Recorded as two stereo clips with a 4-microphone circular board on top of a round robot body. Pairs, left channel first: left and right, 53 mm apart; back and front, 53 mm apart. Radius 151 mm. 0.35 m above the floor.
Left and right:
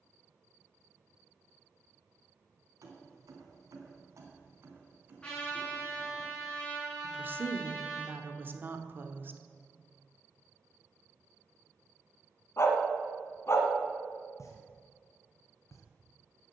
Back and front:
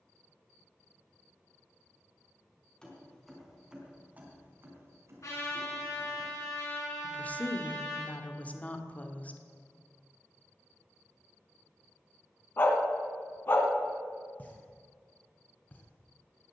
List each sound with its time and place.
2.8 s keys jangling: 105° right, 3 m; by 6.2 s 15° right, 4.5 m
5.2 s a trumpet: 160° left, 5.5 m
7.0 s a woman speaking: 125° right, 1.6 m
12.6 s a dog barking: 130° left, 1.8 m
14.4 s a pop: 120° left, 2 m